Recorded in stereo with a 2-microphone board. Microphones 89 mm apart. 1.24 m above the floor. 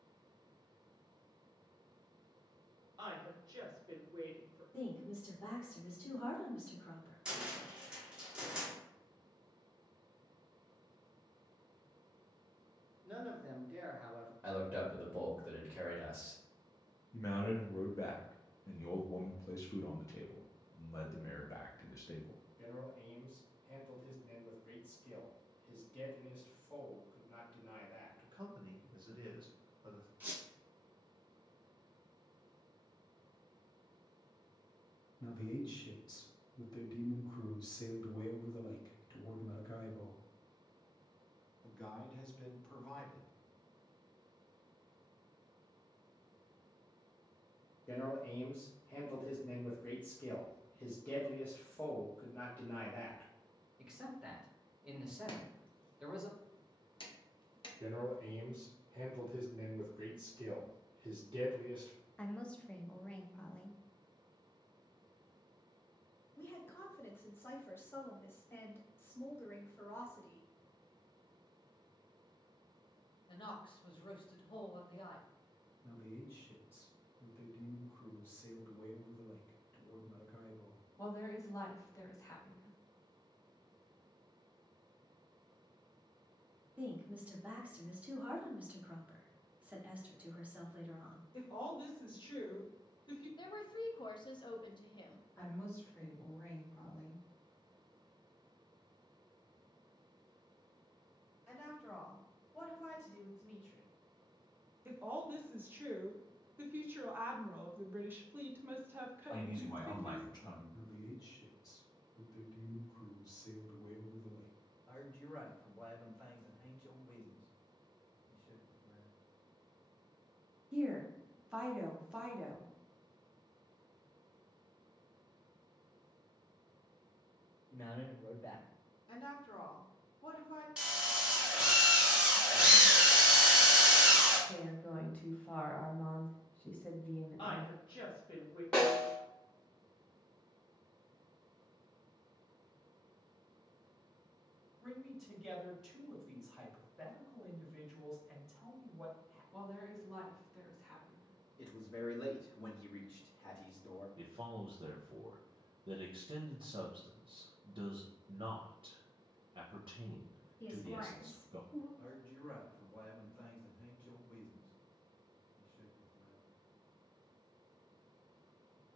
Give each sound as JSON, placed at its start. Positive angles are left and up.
{"t": 3.0, "sound": "a woman speaking", "side_deg": -50, "distance_m": 0.9}
{"t": 4.7, "sound": "a woman speaking", "side_deg": 30, "distance_m": 1.8}
{"t": 7.2, "sound": "a cupboard door", "side_deg": -10, "distance_m": 0.9}
{"t": 13.0, "sound": "a man speaking", "side_deg": -15, "distance_m": 0.9}
{"t": 14.4, "sound": "a man speaking", "side_deg": -20, "distance_m": 1.0}
{"t": 17.1, "sound": "a man speaking", "side_deg": 40, "distance_m": 0.5}
{"t": 22.6, "sound": "a man speaking", "side_deg": 20, "distance_m": 1.8}
{"t": 28.2, "sound": "a man speaking", "side_deg": -60, "distance_m": 1.0}
{"t": 30.2, "sound": "a squeak", "side_deg": -20, "distance_m": 0.6}
{"t": 35.2, "sound": "a man speaking", "side_deg": 55, "distance_m": 0.8}
{"t": 41.6, "sound": "a man speaking", "side_deg": 10, "distance_m": 0.9}
{"t": 47.9, "sound": "a man speaking", "side_deg": 20, "distance_m": 0.7}
{"t": 53.8, "sound": "a man speaking", "side_deg": -10, "distance_m": 1.0}
{"t": 55.3, "sound": "chopping", "side_deg": 75, "distance_m": 0.5}
{"t": 57.8, "sound": "a man speaking", "side_deg": -65, "distance_m": 0.9}
{"t": 62.2, "sound": "a woman speaking", "side_deg": 10, "distance_m": 0.5}
{"t": 66.4, "sound": "a woman speaking", "side_deg": 25, "distance_m": 0.8}
{"t": 73.3, "sound": "a man speaking", "side_deg": 70, "distance_m": 0.8}
{"t": 75.8, "sound": "a man speaking", "side_deg": 25, "distance_m": 1.9}
{"t": 81.0, "sound": "a woman speaking", "side_deg": 40, "distance_m": 0.9}
{"t": 86.8, "sound": "a woman speaking", "side_deg": -15, "distance_m": 0.8}
{"t": 91.3, "sound": "a woman speaking", "side_deg": 60, "distance_m": 1.3}
{"t": 93.4, "sound": "a woman speaking", "side_deg": 60, "distance_m": 0.6}
{"t": 95.4, "sound": "a woman speaking", "side_deg": 30, "distance_m": 1.4}
{"t": 101.5, "sound": "a woman speaking", "side_deg": 10, "distance_m": 0.7}
{"t": 104.8, "sound": "a woman speaking", "side_deg": -25, "distance_m": 0.6}
{"t": 109.3, "sound": "a man speaking", "side_deg": 55, "distance_m": 1.5}
{"t": 110.7, "sound": "a man speaking", "side_deg": 45, "distance_m": 1.6}
{"t": 114.9, "sound": "a man speaking", "side_deg": 20, "distance_m": 1.5}
{"t": 120.7, "sound": "a woman speaking", "side_deg": -10, "distance_m": 0.8}
{"t": 127.7, "sound": "a man speaking", "side_deg": 30, "distance_m": 1.4}
{"t": 129.1, "sound": "a woman speaking", "side_deg": 75, "distance_m": 0.7}
{"t": 130.8, "sound": "a drill", "side_deg": -10, "distance_m": 0.8}
{"t": 134.5, "sound": "a woman speaking", "side_deg": 15, "distance_m": 0.8}
{"t": 137.4, "sound": "a woman speaking", "side_deg": 65, "distance_m": 1.7}
{"t": 138.7, "sound": "a snare drum", "side_deg": 10, "distance_m": 1.4}
{"t": 144.8, "sound": "a man speaking", "side_deg": 0, "distance_m": 1.3}
{"t": 149.5, "sound": "a woman speaking", "side_deg": -5, "distance_m": 1.3}
{"t": 151.6, "sound": "a man speaking", "side_deg": 60, "distance_m": 1.7}
{"t": 154.2, "sound": "a man speaking", "side_deg": -85, "distance_m": 0.5}
{"t": 160.6, "sound": "a woman speaking", "side_deg": 25, "distance_m": 0.8}
{"t": 162.0, "sound": "a man speaking", "side_deg": 20, "distance_m": 1.1}